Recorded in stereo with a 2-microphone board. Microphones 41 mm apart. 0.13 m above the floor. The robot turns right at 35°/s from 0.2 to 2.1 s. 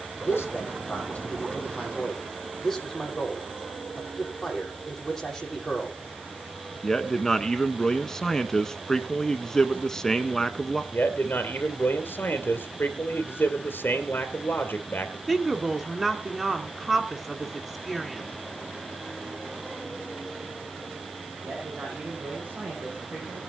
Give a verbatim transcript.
This, then, I found to be the end of my voyage. This was my goal, a pit of fire into which I should be hurled. Yet did not even brilliant scientists frequently exhibit the same lack of logic. Yet did not even brilliant scientists frequently exhibit the same lack of logic back. Finger rolls were not beyond the compass of his experience. Yet did not even brilliant scientists frequently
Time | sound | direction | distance
0.2 | a man speaking | 65° left (ahead or behind) | 6.5 m
6.8 | a man speaking | 15° left (ahead or behind) | 1.0 m
10.9 | a man speaking | 55° left (ahead or behind) | 2.5 m
15.3 | a woman speaking | 10° right (ahead or behind) | 1.7 m
21.4 | a man speaking | 45° right (ahead or behind) | 8.5 m